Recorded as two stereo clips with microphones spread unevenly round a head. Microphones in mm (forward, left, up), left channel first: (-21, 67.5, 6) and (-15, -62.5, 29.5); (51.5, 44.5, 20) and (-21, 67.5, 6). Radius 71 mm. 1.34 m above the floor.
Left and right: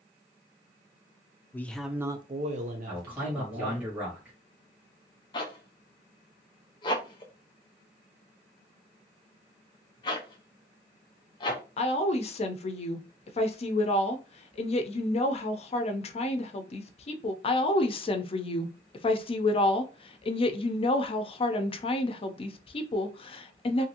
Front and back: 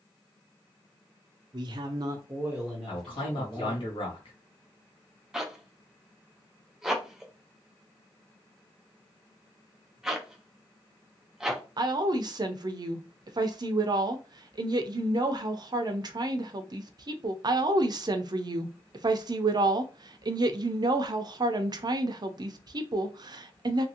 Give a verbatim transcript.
We have not oil enough I'll to climb up yonder rock. I always send for you, if I see you at all, and yet you know how hard I'm trying to help these people. I always send for you, if I see you at all, and yet you know how hard I'm trying to help these people, and that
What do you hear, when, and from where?
1.5 s a man speaking: 160° left, 0.7 m; by 3.8 s 90° right, 1.3 m
2.9 s a man speaking: 5° right, 1.6 m
5.3 s a zipper: 60° left, 0.6 m
11.8 s a woman speaking: 135° left, 0.6 m
17.4 s a woman speaking: 135° left, 0.6 m